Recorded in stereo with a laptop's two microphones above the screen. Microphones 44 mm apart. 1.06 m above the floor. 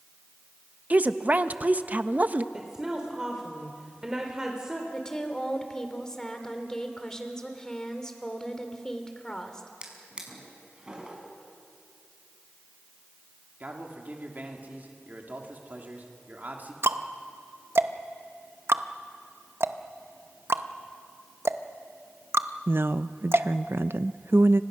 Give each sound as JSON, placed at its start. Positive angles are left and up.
{"t": 0.9, "sound": "a woman speaking", "side_deg": -35, "distance_m": 1.1}
{"t": 2.5, "sound": "a woman speaking", "side_deg": -20, "distance_m": 3.0}
{"t": 4.9, "sound": "a woman speaking", "side_deg": 15, "distance_m": 3.5}
{"t": 9.8, "sound": "a drawer", "side_deg": -20, "distance_m": 5.5}
{"t": 13.6, "sound": "a man speaking", "side_deg": -40, "distance_m": 2.5}
{"t": 16.8, "sound": "ticking", "side_deg": -70, "distance_m": 0.8}
{"t": 22.7, "sound": "a woman speaking", "side_deg": -60, "distance_m": 0.7}